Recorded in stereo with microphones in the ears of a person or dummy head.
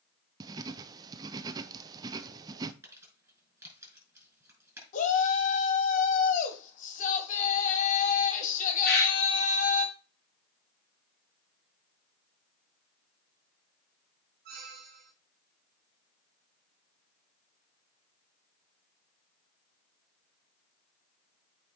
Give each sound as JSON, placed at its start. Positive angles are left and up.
{"t": 0.4, "sound": "writing", "side_deg": -25, "distance_m": 0.5}
{"t": 2.8, "sound": "crumpling", "side_deg": -15, "distance_m": 5.5}
{"t": 4.9, "sound": "a shout", "side_deg": 50, "distance_m": 2.0}
{"t": 8.8, "sound": "a bird", "side_deg": 55, "distance_m": 1.4}
{"t": 14.4, "sound": "a squeak", "side_deg": -50, "distance_m": 1.0}